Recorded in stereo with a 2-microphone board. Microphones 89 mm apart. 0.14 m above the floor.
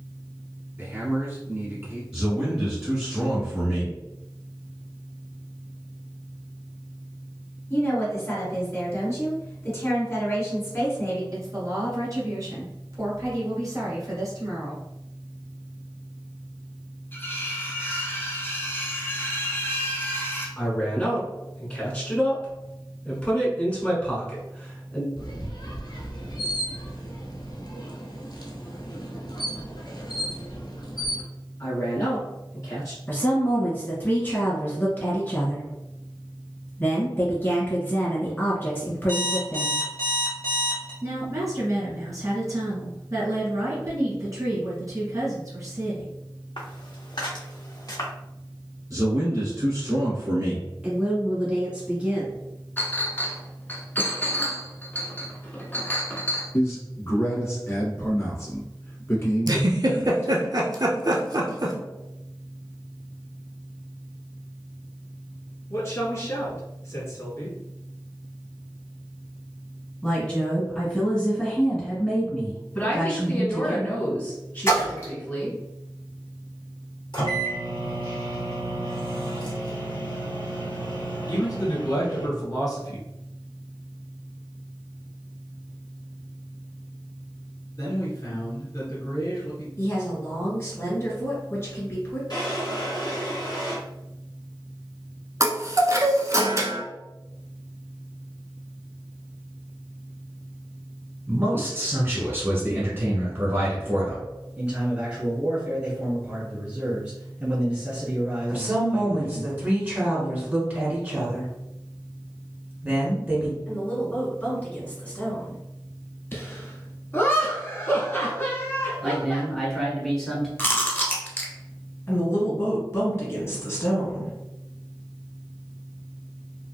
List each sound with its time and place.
0.8 s a man speaking: 30° right (ahead or behind), 1.5 m
2.1 s a man speaking: 10° right (ahead or behind), 1.9 m
7.7 s a woman speaking: 30° left (ahead or behind), 1.8 m
11.3 s a woman speaking: 45° right (ahead or behind), 1.5 m
17.1 s cutlery clinking: 25° left (ahead or behind), 0.8 m
20.6 s a man speaking: 15° left (ahead or behind), 1.3 m
25.2 s a squeak: 65° left (ahead or behind), 0.8 m
31.6 s a man speaking: 40° left (ahead or behind), 1.3 m
33.1 s a woman speaking: 25° left (ahead or behind), 1.8 m
39.1 s an alarm clock: 40° left (ahead or behind), 1.5 m
41.0 s a woman speaking: 45° right (ahead or behind), 1.9 m
46.6 s footsteps: 80° left, 1.3 m; by 48.1 s 45° left (ahead or behind), 1.7 m
48.9 s a man speaking: 40° right (ahead or behind), 1.7 m
50.8 s a woman speaking: 15° right (ahead or behind), 1.1 m
52.8 s a clink: 25° left (ahead or behind), 0.8 m
56.5 s a man speaking: 35° left (ahead or behind), 1.6 m
59.5 s a giggle: 55° right (ahead or behind), 0.7 m
65.7 s a man speaking: 35° left (ahead or behind), 2.0 m
70.0 s a woman speaking: 10° left (ahead or behind), 1.8 m
72.8 s a woman speaking: 20° left (ahead or behind), 1.9 m
74.7 s a splash: 35° left (ahead or behind), 1.6 m
77.1 s a microwave: 65° left (ahead or behind), 2.0 m
81.3 s a man speaking: 50° left (ahead or behind), 1.8 m
87.8 s a man speaking: 45° left (ahead or behind), 1.6 m
89.8 s a woman speaking: 35° left (ahead or behind), 1.9 m
92.3 s a drawer: 60° left (ahead or behind), 1.8 m
95.4 s a chime: 40° right (ahead or behind), 0.6 m
101.3 s a man speaking: 25° right (ahead or behind), 1.2 m
104.6 s a man speaking: 20° right (ahead or behind), 1.5 m
108.5 s a woman speaking: 20° right (ahead or behind), 1.7 m
113.7 s a woman speaking: 15° left (ahead or behind), 1.7 m
116.3 s laughter: 25° left (ahead or behind), 1.1 m
119.0 s a man speaking: 5° left (ahead or behind), 1.3 m
120.6 s chewing: 25° left (ahead or behind), 0.8 m
122.1 s a woman speaking: 30° left (ahead or behind), 1.5 m